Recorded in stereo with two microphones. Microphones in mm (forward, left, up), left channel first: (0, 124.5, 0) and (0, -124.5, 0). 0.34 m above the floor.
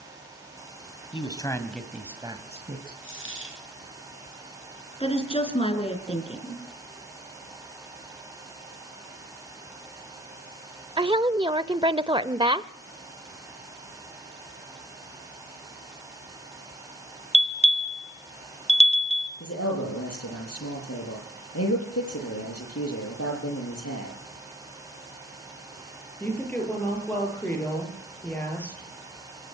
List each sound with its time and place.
1.1 s a man speaking: 20° left (ahead or behind), 2.5 m; by 2.9 s 40° right (ahead or behind), 2.5 m
3.0 s a dropped coin: 55° left (ahead or behind), 10 m
5.0 s a woman speaking: 25° left (ahead or behind), 5 m
11.0 s a woman speaking: 20° right (ahead or behind), 0.9 m
17.3 s a bell: 25° left (ahead or behind), 2.5 m
19.4 s a man speaking: 70° left (ahead or behind), 8.5 m
26.2 s a woman speaking: 5° left (ahead or behind), 9.5 m